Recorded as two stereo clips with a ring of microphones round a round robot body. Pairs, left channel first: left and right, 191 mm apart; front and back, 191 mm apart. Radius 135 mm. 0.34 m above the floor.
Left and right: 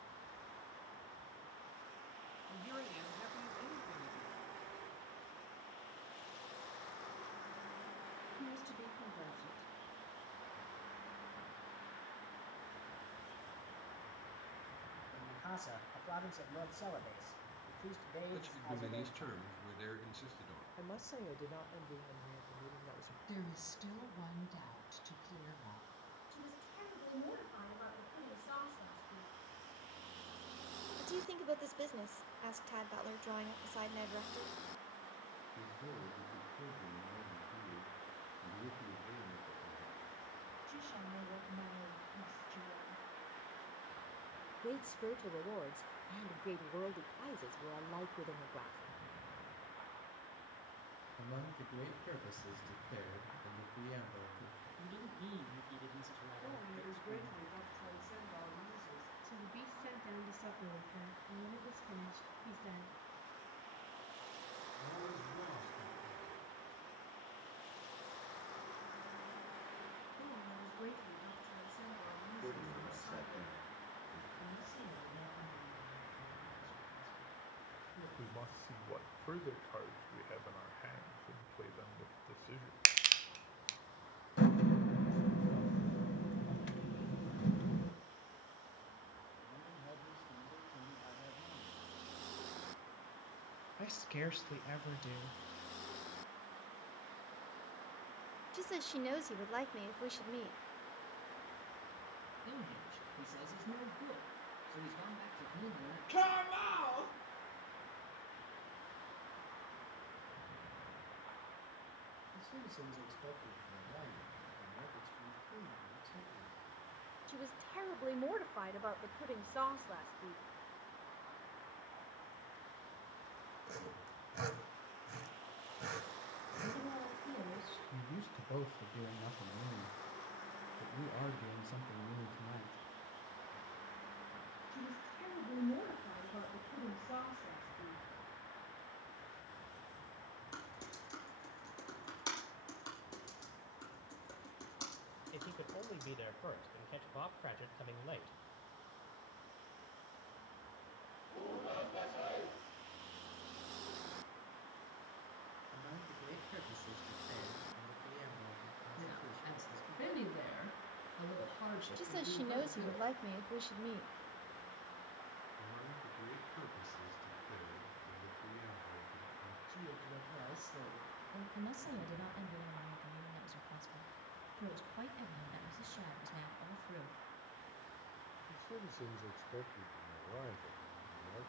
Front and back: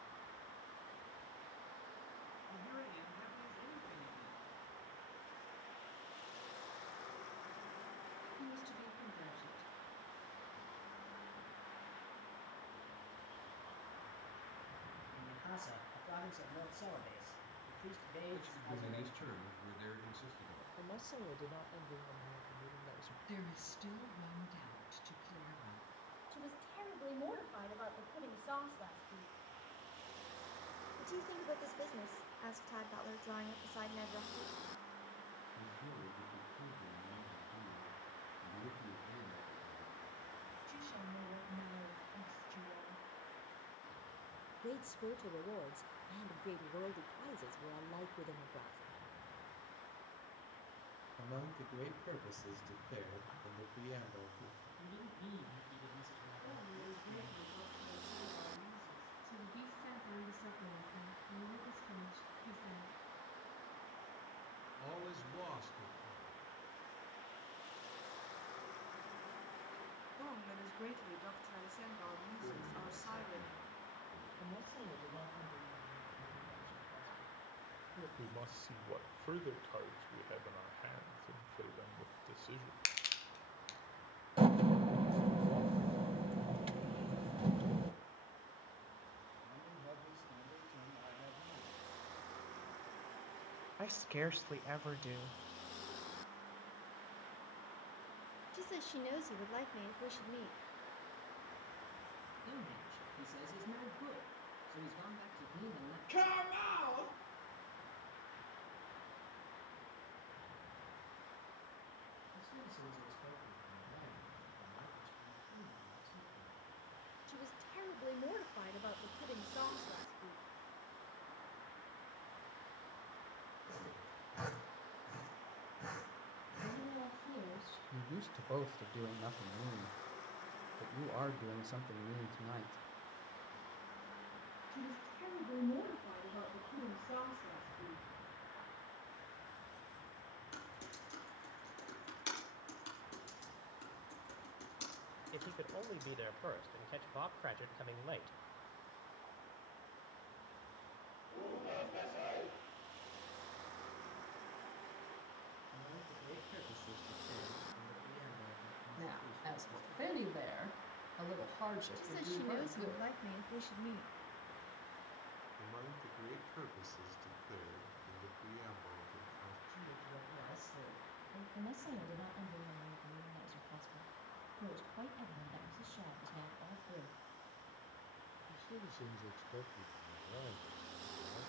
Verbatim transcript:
And here it is, as happy as anything again. He was to be converted. In Lhasa, a province of North Celebes, the priest Dave... Which ignominious terms were there insisted on? I must say I did not envy him the meeting that was... There is still one doubt to clear up. She was terribly mortified about the pudding sauce last week. What do you think about this business? Asked Tad Butler, drawing up beside Ned Rector. As though we could prove him more than here, and with the agreement that we have. You shall know what manner of beast you are. Great spiritual rewards and great worldly prizes were alike within the graph. Among the great purposes declared in the preamble. You didn't mean repeated uses were not. Well, it is great to look up transcend all uses. So the beast sent down to supper with him, and when it was finished, he said, all is lost, of course. Well, that is greatly doth transcend our muses, our siren. I must say I did not envy him the meeting that was requested. We must see what further cards we have in our hands and play them with decision. Brandon had his standards and I had mine. I scarcely ever do. She says she knows you would like me if we should meet. Young Handshake, he says, is no good, so he's gone back to clean the lab. Carmel! It's fair to say he's a respectable young man, and Margaret Street clean from expecting him. She was terribly mortified about the pudding sauce last week. Isabella fears. You used to boast of doing nothing mean, but you are doing something mean tonight. She was terribly mortified about the pudding sauce last week. If he could only be there first and catch Bob Cratchit coming late. Among the great purposes declared in the preamble of the Constitution. Now, as for Fanny there, a little hardship. She says she knows you would like me if we should meet. Among the great purposes declared in the preamble to the Constitution. She lifted up her eyes slowly. I, I must say I did not envy Henry at the meeting that was requested, for it was quite evident that Missus Shadd was mad all through. The citizens expected my arrival, did they not?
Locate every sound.
2.5 s a man speaking: 5° right, 4 m
8.4 s a woman speaking: 15° left, 6.5 m
15.1 s a man speaking: 25° left, 2.5 m
18.3 s a man speaking: straight ahead, 4 m
20.8 s a woman speaking: 30° left, 1.3 m
23.3 s a woman speaking: 20° left, 2.5 m
26.3 s a woman speaking: 85° left, 9.5 m
31.0 s a woman speaking: 65° right, 1.2 m
35.6 s a man speaking: 10° left, 6 m
40.7 s a woman speaking: 145° right, 2.5 m
44.6 s a woman speaking: 15° left, 0.9 m
51.2 s a man speaking: 50° left, 5 m
54.8 s a man speaking: 40° right, 6 m
56.4 s a woman speaking: 5° left, 10 m
59.2 s a woman speaking: 45° right, 5.5 m
64.8 s a man speaking: 90° left, 5 m
70.2 s a woman speaking: 95° left, 3 m
72.4 s a man speaking: 5° right, 7 m
74.4 s a woman speaking: 80° left, 9 m
78.2 s a man speaking: 160° left, 1.1 m
82.8 s crushing: 45° right, 0.6 m
84.4 s a door slam: 120° left, 1.3 m
89.4 s a man speaking: 155° left, 1.6 m
93.8 s a woman speaking: 105° left, 1.1 m
98.5 s a woman speaking: straight ahead, 0.9 m
102.5 s a man speaking: 120° right, 2.5 m
106.1 s a shout: 35° left, 9 m
112.3 s a man speaking: 20° right, 8 m
117.3 s a woman speaking: 10° right, 1.1 m
123.7 s sawing: 85° right, 2.5 m
126.6 s a woman speaking: 25° left, 9.5 m
127.9 s a man speaking: 120° left, 1.3 m
134.7 s a woman speaking: 40° left, 6 m
140.5 s typing on a keyboard: 20° left, 7 m
145.3 s a man speaking: 135° left, 1.2 m
151.3 s a shout: 35° left, 9.5 m
155.7 s a man speaking: 55° right, 4.5 m
159.0 s a woman speaking: 110° left, 3.5 m
162.0 s a woman speaking: 30° right, 1.4 m
165.6 s a man speaking: 110° left, 2.5 m
169.7 s a man speaking: 25° right, 7.5 m
171.6 s a woman speaking: 120° right, 2.5 m
178.5 s a man speaking: 25° left, 1.1 m